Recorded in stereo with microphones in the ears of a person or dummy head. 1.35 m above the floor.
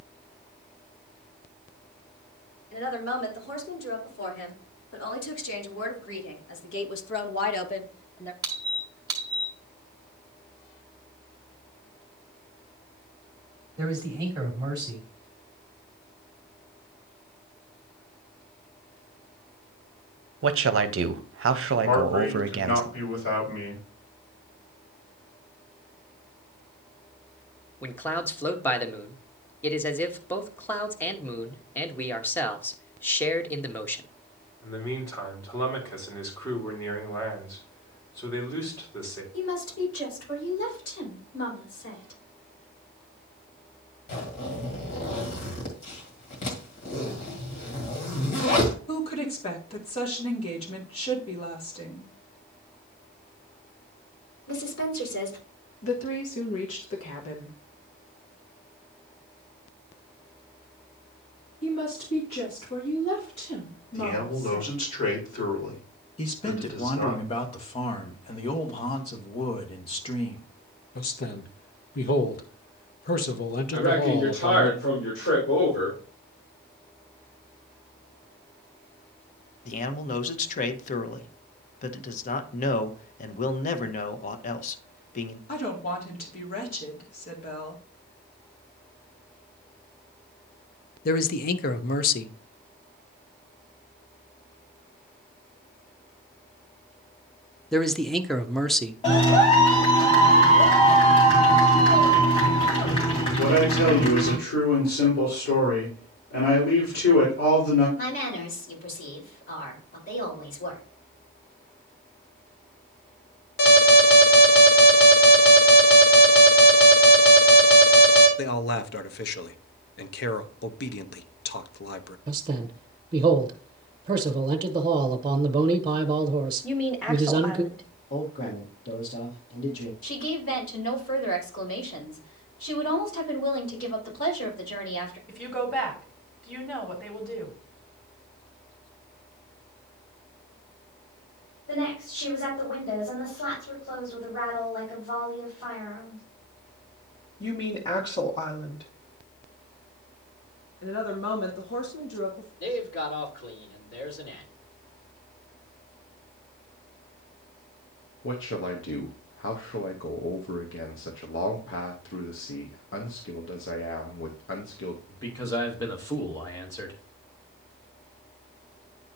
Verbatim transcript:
In another moment, the horseman drew up before him, but only to exchange a word of greeting as the gate was thrown wide open and there... There was the anchor of mercy. What shall I do? How shall I go over again? Do not be without me. When clouds float by the moon, it is as if both clouds and moon, and we ourselves, shared in the motion. In the meantime, Telemachus and his crew were nearing land, so they loosed the sail. You must be just where you left him, Mama said. Who could expect that such an engagement should be lasting? Missus Spencer says... The three soon reached the cabin. You must be just where you left him, Mama. The animal knows its trade thoroughly. He spent it wandering not. about the farm and the old haunts of wood and stream. Just then, behold, Percival entered the hall. I reckon you're tired from your trip over. The animal knows its trade thoroughly, but it does not know and will never know aught else, being... I don't want him to be wretched, said Belle. There is the anchor of mercy. There is the anchor of mercy. What I tell you is a true and simple story, and I leave to it all the... My manners, you perceive, are what they always were. They all laughed artificially, and Carol obediently talked the library. Just then, behold, Percival entered the hall upon the bony piebald horse. You mean Axel? With his uncooked old grandmother dozed off and did drink. She gave vent to no further exclamations. She would almost have been willing to give up the pleasure of the journey after. If you go back, do you know what they will do? The next, she was at the windows, and the slats were closed with a rattle like a volley of firearms. You mean Axel Island. In another moment, the horseman drew up. They've got off clean, and there's an end. What shall I do? How shall I go over again such a long path through the sea, unskilled as I am with unskilled... Because I have been a fool, I answered.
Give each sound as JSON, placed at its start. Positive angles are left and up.
{"t": 2.7, "sound": "a woman speaking", "side_deg": 75, "distance_m": 5.0}
{"t": 8.4, "sound": "a squeak", "side_deg": -15, "distance_m": 0.6}
{"t": 13.8, "sound": "a man speaking", "side_deg": -10, "distance_m": 2.5}
{"t": 20.4, "sound": "a man speaking", "side_deg": -60, "distance_m": 0.7}
{"t": 21.8, "sound": "a man speaking", "side_deg": 70, "distance_m": 5.0}
{"t": 27.8, "sound": "a man speaking", "side_deg": 15, "distance_m": 0.9}
{"t": 34.6, "sound": "a man speaking", "side_deg": 20, "distance_m": 2.0}
{"t": 39.3, "sound": "a woman speaking", "side_deg": 75, "distance_m": 5.0}
{"t": 44.1, "sound": "a zipper", "side_deg": 55, "distance_m": 1.8}
{"t": 48.9, "sound": "a woman speaking", "side_deg": 35, "distance_m": 1.8}
{"t": 54.5, "sound": "a woman speaking", "side_deg": 80, "distance_m": 4.0}
{"t": 55.8, "sound": "a woman speaking", "side_deg": 55, "distance_m": 1.1}
{"t": 61.6, "sound": "a woman speaking", "side_deg": 40, "distance_m": 2.0}
{"t": 63.9, "sound": "a man speaking", "side_deg": 55, "distance_m": 4.5}
{"t": 66.2, "sound": "a man speaking", "side_deg": 35, "distance_m": 1.0}
{"t": 71.0, "sound": "a man speaking", "side_deg": 55, "distance_m": 0.9}
{"t": 73.7, "sound": "a man speaking", "side_deg": 85, "distance_m": 4.0}
{"t": 79.7, "sound": "a man speaking", "side_deg": 50, "distance_m": 0.9}
{"t": 85.5, "sound": "a woman speaking", "side_deg": 50, "distance_m": 2.0}
{"t": 91.0, "sound": "a man speaking", "side_deg": 55, "distance_m": 0.7}
{"t": 97.7, "sound": "a man speaking", "side_deg": 0, "distance_m": 0.6}
{"t": 99.0, "sound": "a clap", "side_deg": 40, "distance_m": 2.5}
{"t": 103.4, "sound": "a man speaking", "side_deg": 80, "distance_m": 4.0}
{"t": 108.0, "sound": "a woman speaking", "side_deg": 55, "distance_m": 4.0}
{"t": 113.6, "sound": "an alarm", "side_deg": 80, "distance_m": 2.5}
{"t": 118.4, "sound": "a man speaking", "side_deg": 50, "distance_m": 0.6}
{"t": 122.3, "sound": "a man speaking", "side_deg": -25, "distance_m": 0.7}
{"t": 126.6, "sound": "a woman speaking", "side_deg": 5, "distance_m": 0.9}
{"t": 128.1, "sound": "a man speaking", "side_deg": 55, "distance_m": 1.1}
{"t": 130.0, "sound": "a woman speaking", "side_deg": 55, "distance_m": 4.0}
{"t": 135.3, "sound": "a woman speaking", "side_deg": 10, "distance_m": 2.5}
{"t": 141.7, "sound": "a woman speaking", "side_deg": 70, "distance_m": 5.0}
{"t": 147.4, "sound": "a woman speaking", "side_deg": 30, "distance_m": 0.9}
{"t": 150.8, "sound": "a woman speaking", "side_deg": 85, "distance_m": 1.2}
{"t": 152.6, "sound": "a man speaking", "side_deg": 85, "distance_m": 3.0}
{"t": 158.2, "sound": "a man speaking", "side_deg": 60, "distance_m": 0.8}
{"t": 165.1, "sound": "a man speaking", "side_deg": 20, "distance_m": 0.9}